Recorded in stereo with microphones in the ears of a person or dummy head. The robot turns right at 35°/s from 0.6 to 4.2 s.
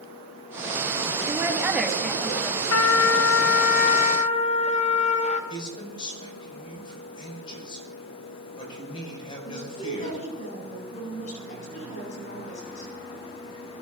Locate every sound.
1.3 s a woman speaking: 25° right, 1.9 m; by 2.6 s 25° left, 1.9 m
2.7 s a trumpet: 90° left, 1.1 m; by 5.4 s 145° left, 1.1 m
5.5 s a man speaking: 30° left (ahead or behind), 5.5 m
9.4 s a woman speaking: 45° left (ahead or behind), 9 m